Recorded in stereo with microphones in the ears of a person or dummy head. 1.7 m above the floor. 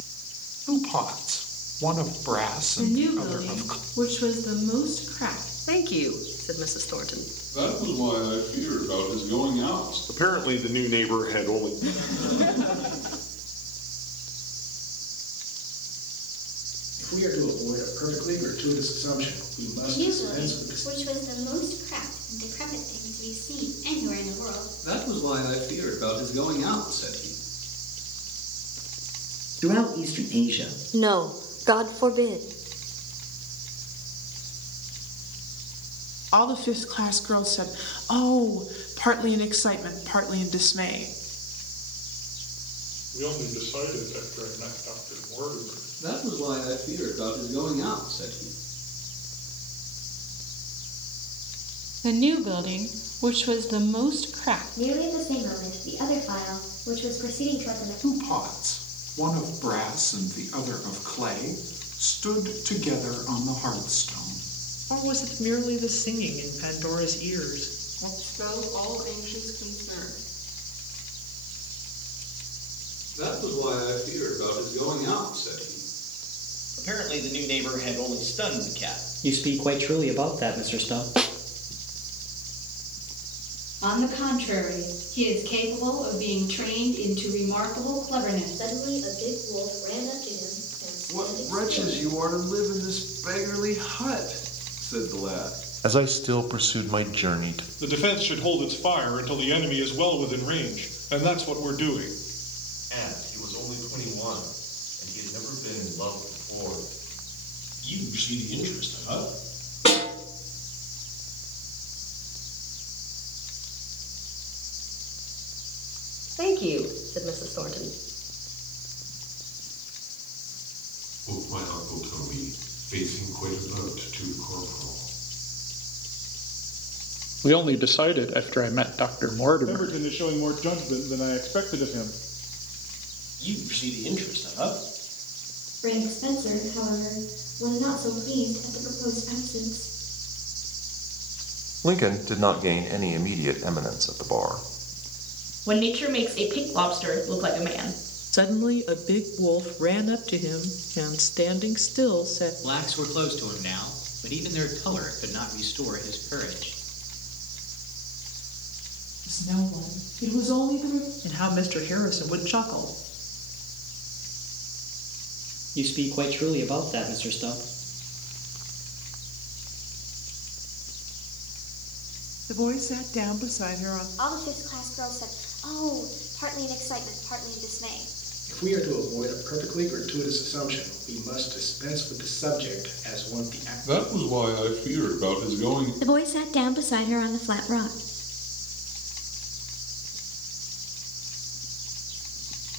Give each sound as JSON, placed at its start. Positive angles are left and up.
{"t": 0.7, "sound": "a woman speaking", "side_deg": -5, "distance_m": 1.3}
{"t": 2.8, "sound": "a woman speaking", "side_deg": 65, "distance_m": 1.5}
{"t": 5.7, "sound": "a woman speaking", "side_deg": 55, "distance_m": 1.0}
{"t": 7.5, "sound": "a man speaking", "side_deg": 30, "distance_m": 6.0}
{"t": 10.1, "sound": "a man speaking", "side_deg": 20, "distance_m": 1.1}
{"t": 11.8, "sound": "laughter", "side_deg": 75, "distance_m": 0.8}
{"t": 17.0, "sound": "a man speaking", "side_deg": 70, "distance_m": 4.0}
{"t": 19.8, "sound": "a woman speaking", "side_deg": 50, "distance_m": 5.0}
{"t": 24.8, "sound": "a man speaking", "side_deg": 55, "distance_m": 2.5}
{"t": 29.6, "sound": "a man speaking", "side_deg": -10, "distance_m": 2.5}
{"t": 30.9, "sound": "a woman speaking", "side_deg": -25, "distance_m": 0.6}
{"t": 36.3, "sound": "a woman speaking", "side_deg": 65, "distance_m": 1.0}
{"t": 43.1, "sound": "a man speaking", "side_deg": 40, "distance_m": 5.5}
{"t": 46.0, "sound": "a man speaking", "side_deg": -5, "distance_m": 3.0}
{"t": 52.0, "sound": "a woman speaking", "side_deg": -30, "distance_m": 0.8}
{"t": 54.8, "sound": "a woman speaking", "side_deg": 70, "distance_m": 3.5}
{"t": 58.0, "sound": "a woman speaking", "side_deg": 65, "distance_m": 2.5}
{"t": 64.9, "sound": "a woman speaking", "side_deg": 75, "distance_m": 1.8}
{"t": 68.2, "sound": "a woman speaking", "side_deg": 85, "distance_m": 4.0}
{"t": 73.2, "sound": "a man speaking", "side_deg": 40, "distance_m": 6.0}
{"t": 76.8, "sound": "a man speaking", "side_deg": 10, "distance_m": 3.0}
{"t": 79.2, "sound": "a man speaking", "side_deg": -15, "distance_m": 2.0}
{"t": 81.2, "sound": "a snare drum", "side_deg": -5, "distance_m": 0.6}
{"t": 83.8, "sound": "a woman speaking", "side_deg": 45, "distance_m": 4.0}
{"t": 88.6, "sound": "a woman speaking", "side_deg": 30, "distance_m": 5.5}
{"t": 91.1, "sound": "a man speaking", "side_deg": -5, "distance_m": 3.0}
{"t": 95.8, "sound": "a man speaking", "side_deg": -30, "distance_m": 0.7}
{"t": 97.8, "sound": "a man speaking", "side_deg": 35, "distance_m": 1.8}
{"t": 102.9, "sound": "a man speaking", "side_deg": 65, "distance_m": 5.0}
{"t": 107.8, "sound": "a man speaking", "side_deg": 40, "distance_m": 7.0}
{"t": 109.8, "sound": "a snare drum", "side_deg": 30, "distance_m": 6.5}
{"t": 116.4, "sound": "a woman speaking", "side_deg": 0, "distance_m": 1.4}
{"t": 121.3, "sound": "a man speaking", "side_deg": 40, "distance_m": 7.0}
{"t": 127.4, "sound": "a man speaking", "side_deg": 25, "distance_m": 0.6}
{"t": 129.7, "sound": "a man speaking", "side_deg": 40, "distance_m": 0.7}
{"t": 133.4, "sound": "a man speaking", "side_deg": 10, "distance_m": 3.0}
{"t": 135.8, "sound": "a woman speaking", "side_deg": 80, "distance_m": 4.5}
{"t": 141.8, "sound": "a man speaking", "side_deg": -20, "distance_m": 0.8}
{"t": 145.7, "sound": "a woman speaking", "side_deg": 0, "distance_m": 3.0}
{"t": 148.3, "sound": "a woman speaking", "side_deg": 60, "distance_m": 0.7}
{"t": 152.6, "sound": "a man speaking", "side_deg": 55, "distance_m": 2.0}
{"t": 159.3, "sound": "a woman speaking", "side_deg": 65, "distance_m": 2.5}
{"t": 161.2, "sound": "a woman speaking", "side_deg": 70, "distance_m": 1.7}
{"t": 165.8, "sound": "a man speaking", "side_deg": -10, "distance_m": 2.0}
{"t": 172.5, "sound": "a woman speaking", "side_deg": 45, "distance_m": 0.9}
{"t": 174.2, "sound": "a woman speaking", "side_deg": 25, "distance_m": 1.6}
{"t": 178.5, "sound": "a man speaking", "side_deg": 5, "distance_m": 5.0}
{"t": 183.8, "sound": "a man speaking", "side_deg": -5, "distance_m": 1.2}
{"t": 186.0, "sound": "a woman speaking", "side_deg": 60, "distance_m": 1.0}